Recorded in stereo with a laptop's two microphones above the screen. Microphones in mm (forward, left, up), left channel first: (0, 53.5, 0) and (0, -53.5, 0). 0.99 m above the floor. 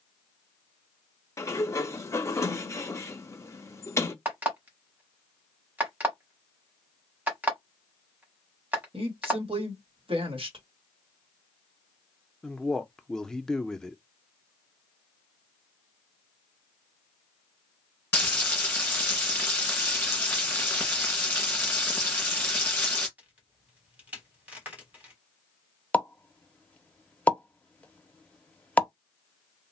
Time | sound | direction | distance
1.4 | a sliding door | 25° left (ahead or behind) | 0.6 m
4.2 | an alarm clock | 15° right (ahead or behind) | 1.0 m
8.9 | a woman speaking | 60° right (ahead or behind) | 1.2 m
12.4 | a man speaking | 5° left (ahead or behind) | 0.5 m
18.1 | frying | 20° left (ahead or behind) | 1.6 m
23.2 | a crack | 15° right (ahead or behind) | 1.4 m
25.9 | a pop | 15° left (ahead or behind) | 0.7 m